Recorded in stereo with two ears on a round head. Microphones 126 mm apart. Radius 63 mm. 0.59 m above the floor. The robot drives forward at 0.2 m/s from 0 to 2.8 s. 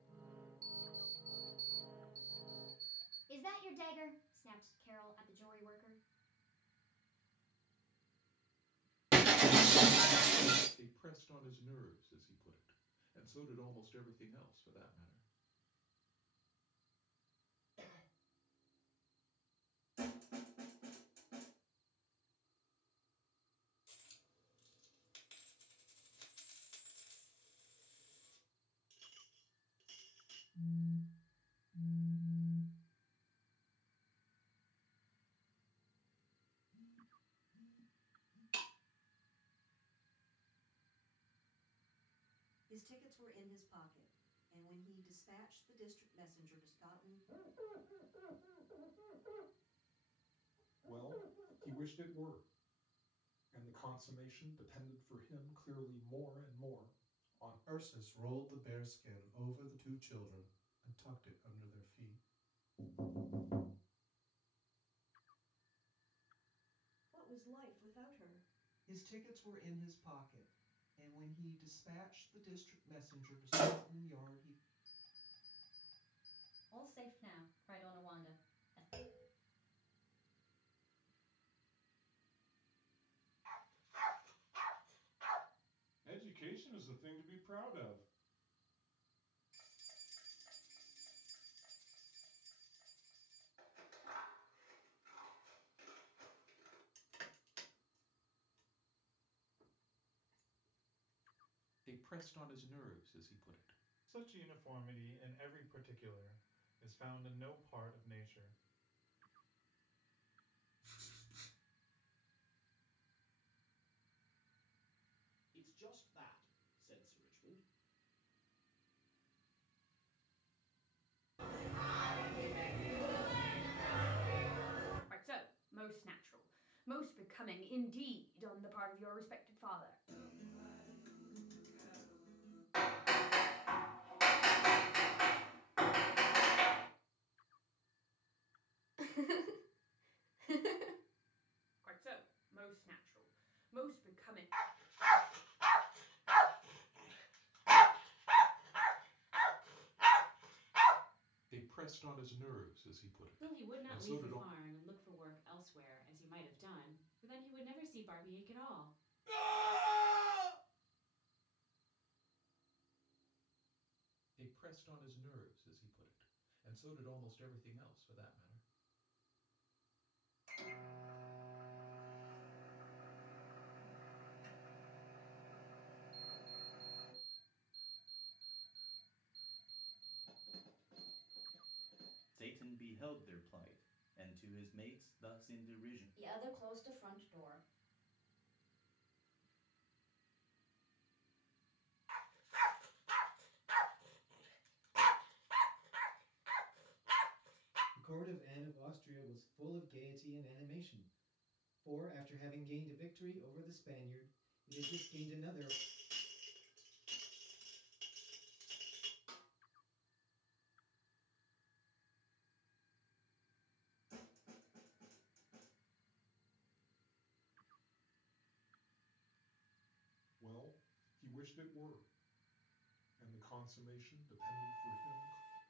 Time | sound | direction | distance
0.6 | an alarm clock | 65° right (ahead or behind) | 0.7 m
3.3 | a woman speaking | 15° left (ahead or behind) | 0.9 m
9.1 | breaking glass | 50° right (ahead or behind) | 1.0 m
10.8 | a woman speaking | 20° left (ahead or behind) | 1.2 m
17.8 | a cough | 50° right (ahead or behind) | 1.0 m
20.0 | a snare drum | 85° right | 1.3 m
23.9 | a dropped coin | 40° left (ahead or behind) | 1.2 m
28.9 | a clink | 50° right (ahead or behind) | 0.6 m
30.5 | a phone buzzing | 45° left (ahead or behind) | 1.2 m
36.7 | a phone buzzing | 65° left (ahead or behind) | 0.6 m
38.5 | breaking glass | 35° right (ahead or behind) | 0.5 m
42.7 | a woman speaking | 60° right (ahead or behind) | 1.4 m
47.3 | a squeak | 45° right (ahead or behind) | 1.1 m
50.9 | a man speaking | 10° left (ahead or behind) | 1.5 m
57.7 | a man speaking | 55° right (ahead or behind) | 1.7 m
62.8 | knocking | 45° left (ahead or behind) | 1.2 m
67.1 | a woman speaking | 15° right (ahead or behind) | 1.1 m
68.9 | a woman speaking | 35° right (ahead or behind) | 1.5 m
73.5 | a door slam | 35° right (ahead or behind) | 0.9 m
74.8 | an alarm clock | 15° left (ahead or behind) | 0.5 m
76.7 | a woman speaking | 10° left (ahead or behind) | 1.0 m
78.9 | a clunk | 15° right (ahead or behind) | 0.5 m
83.5 | a dog barking | 70° right (ahead or behind) | 1.4 m
86.0 | a man speaking | 30° right (ahead or behind) | 1.1 m
89.5 | keys jangling | 25° right (ahead or behind) | 1.2 m
93.6 | scissors | 85° right | 1.4 m
97.0 | crushing | 50° right (ahead or behind) | 1.0 m
101.9 | a woman speaking | 5° left (ahead or behind) | 0.6 m
104.1 | a man speaking | 55° right (ahead or behind) | 1.7 m
110.8 | writing | 40° right (ahead or behind) | 1.2 m
115.5 | a man speaking | 35° left (ahead or behind) | 0.8 m
121.4 | singing | 35° right (ahead or behind) | 1.3 m
125.1 | a woman speaking | 5° left (ahead or behind) | 0.7 m
130.1 | a guitar | 40° left (ahead or behind) | 1.4 m
132.7 | hammering | centre (ahead or behind) | 0.6 m
139.0 | a giggle | 55° right (ahead or behind) | 0.8 m
141.8 | a woman speaking | 10° right (ahead or behind) | 0.8 m
144.5 | a dog barking | 10° right (ahead or behind) | 0.9 m
151.5 | a woman speaking | 25° right (ahead or behind) | 0.8 m
153.4 | a woman speaking | 25° right (ahead or behind) | 1.0 m
159.3 | a scream | 50° right (ahead or behind) | 2 m
164.4 | a woman speaking | 50° right (ahead or behind) | 2.0 m
170.5 | a microwave | 65° right (ahead or behind) | 1.8 m
176.1 | an alarm clock | 85° right | 1.7 m
182.3 | a man speaking | 10° left (ahead or behind) | 0.6 m
186.2 | a woman speaking | 60° right (ahead or behind) | 1.9 m
192.1 | a dog barking | 45° right (ahead or behind) | 0.6 m
197.9 | a man speaking | 55° right (ahead or behind) | 1.9 m
204.7 | a clink | 60° right (ahead or behind) | 1.1 m
209.3 | a snare drum | 55° right (ahead or behind) | 1.8 m
214.1 | a snare drum | 70° right (ahead or behind) | 1.8 m
220.4 | a man speaking | 25° left (ahead or behind) | 1.0 m
224.4 | a flute | 70° right (ahead or behind) | 0.7 m